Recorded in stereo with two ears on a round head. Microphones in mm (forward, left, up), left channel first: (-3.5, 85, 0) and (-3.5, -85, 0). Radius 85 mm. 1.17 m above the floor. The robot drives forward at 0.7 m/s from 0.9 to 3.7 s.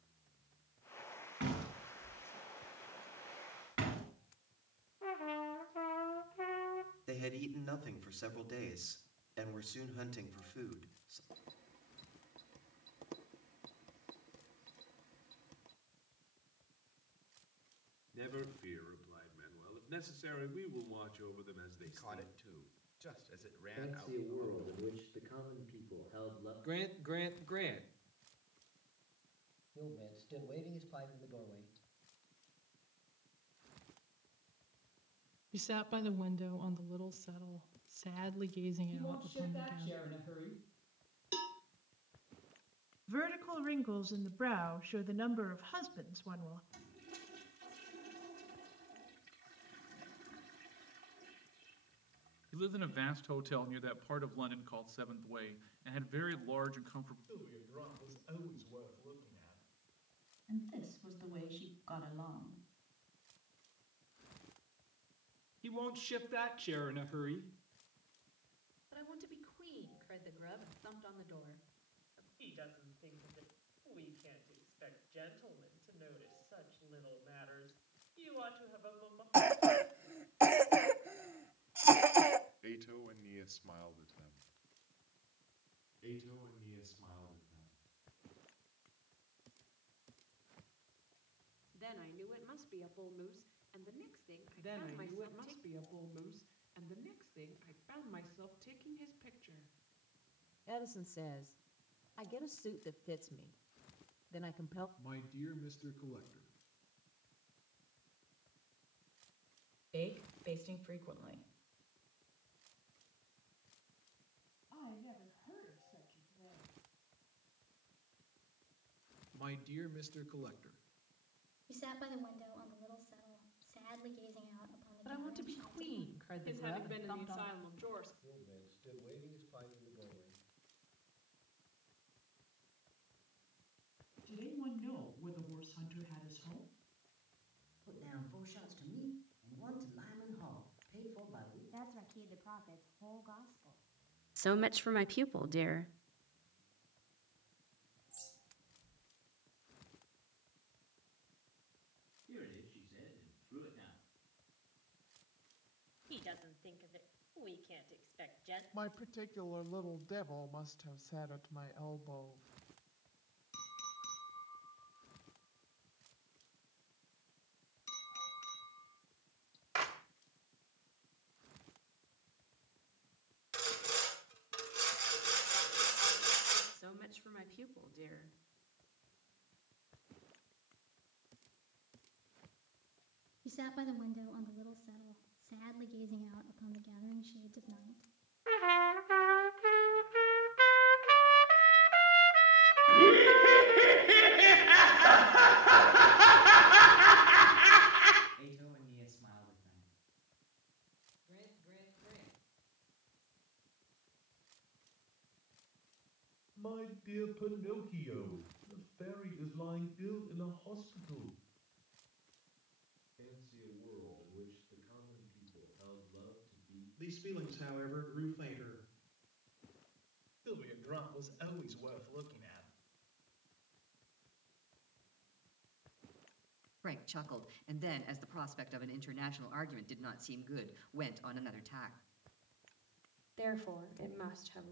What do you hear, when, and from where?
1.4 s a door slam: 60° right (ahead or behind), 7.5 m; by 4.1 s 70° right (ahead or behind), 7 m
5.0 s a trumpet: 35° left (ahead or behind), 1.8 m
7.1 s a man speaking: 75° right (ahead or behind), 3 m
11.3 s keys jangling: 45° right (ahead or behind), 1.0 m
18.1 s a man speaking: 70° right (ahead or behind), 3 m
21.8 s a man speaking: centre (ahead or behind), 3.5 m
23.8 s a man speaking: 55° right (ahead or behind), 3 m
26.6 s a man speaking: 55° right (ahead or behind), 1.6 m
29.8 s a man speaking: 5° left (ahead or behind), 5 m
35.5 s a woman speaking: 35° right (ahead or behind), 0.9 m
38.9 s a man speaking: 20° left (ahead or behind), 7.5 m
41.3 s a cowbell: 10° right (ahead or behind), 0.8 m
43.1 s a woman speaking: 10° right (ahead or behind), 1.3 m
46.7 s a toilet flushing: 50° right (ahead or behind), 4 m
52.5 s a man speaking: 80° right, 1.0 m
57.3 s a man speaking: 20° right (ahead or behind), 4.5 m
60.5 s a woman speaking: 45° right (ahead or behind), 7.5 m
65.6 s a man speaking: 85° right, 2.5 m
68.9 s a woman speaking: 85° right, 4 m
72.4 s a woman speaking: 40° right (ahead or behind), 5 m
79.3 s a cough: 15° right (ahead or behind), 0.7 m
82.6 s a man speaking: 55° right (ahead or behind), 1.1 m
86.0 s a man speaking: 35° right (ahead or behind), 9.5 m
91.7 s a woman speaking: 85° right, 2.5 m
94.6 s a woman speaking: 50° right (ahead or behind), 2.5 m
100.7 s a woman speaking: 10° left (ahead or behind), 0.6 m
105.0 s a man speaking: 20° left (ahead or behind), 2.5 m
109.9 s a woman speaking: 50° right (ahead or behind), 4 m
114.7 s a woman speaking: 20° left (ahead or behind), 8 m
119.3 s a man speaking: 55° right (ahead or behind), 1.5 m
121.7 s a woman speaking: 40° right (ahead or behind), 3 m
125.0 s a woman speaking: 5° left (ahead or behind), 3 m
126.5 s a woman speaking: 40° right (ahead or behind), 3.5 m
128.2 s a man speaking: 10° right (ahead or behind), 5.5 m
134.3 s a woman speaking: 10° left (ahead or behind), 9.5 m
137.9 s a man speaking: 20° right (ahead or behind), 8 m
141.7 s a woman speaking: 30° right (ahead or behind), 2 m
144.4 s a woman speaking: 60° right (ahead or behind), 0.5 m
148.1 s a bird: 45° right (ahead or behind), 6.5 m
152.3 s a man speaking: 75° right (ahead or behind), 8 m
156.1 s a woman speaking: 40° right (ahead or behind), 2 m
158.7 s a woman speaking: 20° left (ahead or behind), 0.8 m
163.5 s a clink: 15° left (ahead or behind), 7 m
169.8 s a clap: 35° right (ahead or behind), 1.7 m
173.5 s sawing: 65° right (ahead or behind), 5 m
176.7 s a woman speaking: 60° right (ahead or behind), 2.5 m
183.4 s a woman speaking: 65° right (ahead or behind), 1.5 m
188.5 s a trumpet: 50° right (ahead or behind), 1.2 m
192.9 s laughter: 20° right (ahead or behind), 3.5 m
198.4 s a man speaking: 65° right (ahead or behind), 6.5 m
201.2 s a man speaking: 20° right (ahead or behind), 5.5 m
206.6 s a man speaking: 5° right (ahead or behind), 4 m
213.2 s a man speaking: 55° right (ahead or behind), 5.5 m
217.0 s a man speaking: 45° right (ahead or behind), 4 m
220.4 s a man speaking: 60° right (ahead or behind), 4.5 m
226.8 s a woman speaking: 75° right (ahead or behind), 1.5 m
233.4 s a woman speaking: 75° right (ahead or behind), 3.5 m